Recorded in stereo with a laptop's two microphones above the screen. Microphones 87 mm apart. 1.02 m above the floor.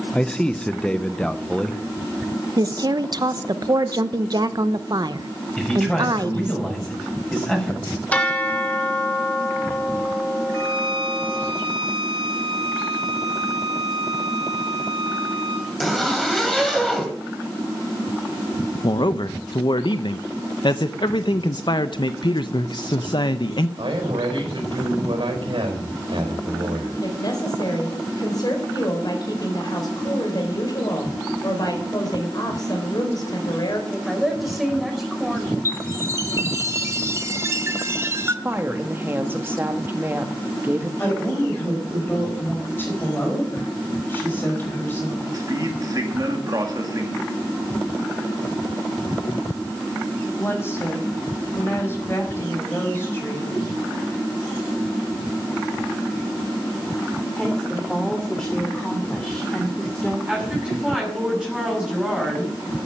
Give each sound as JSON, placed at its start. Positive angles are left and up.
{"t": 0.1, "sound": "a man speaking", "side_deg": 10, "distance_m": 0.7}
{"t": 2.6, "sound": "a woman speaking", "side_deg": -50, "distance_m": 0.7}
{"t": 5.6, "sound": "a man speaking", "side_deg": 15, "distance_m": 7.0}
{"t": 8.1, "sound": "a bell", "side_deg": 20, "distance_m": 1.1}
{"t": 10.5, "sound": "a violin", "side_deg": -75, "distance_m": 2.5}
{"t": 15.8, "sound": "a zipper", "side_deg": 0, "distance_m": 2.5}
{"t": 18.8, "sound": "a man speaking", "side_deg": 60, "distance_m": 0.5}
{"t": 23.8, "sound": "a man speaking", "side_deg": -85, "distance_m": 4.5}
{"t": 27.0, "sound": "a woman speaking", "side_deg": 50, "distance_m": 4.5}
{"t": 33.9, "sound": "a woman speaking", "side_deg": 0, "distance_m": 4.5}
{"t": 35.6, "sound": "a chime", "side_deg": -30, "distance_m": 1.1}
{"t": 38.5, "sound": "a woman speaking", "side_deg": -25, "distance_m": 1.7}
{"t": 41.0, "sound": "a woman speaking", "side_deg": 20, "distance_m": 4.5}
{"t": 45.3, "sound": "a man speaking", "side_deg": -45, "distance_m": 2.0}
{"t": 50.4, "sound": "a woman speaking", "side_deg": 30, "distance_m": 5.5}
{"t": 57.4, "sound": "a woman speaking", "side_deg": 10, "distance_m": 2.5}
{"t": 60.3, "sound": "a woman speaking", "side_deg": -5, "distance_m": 6.0}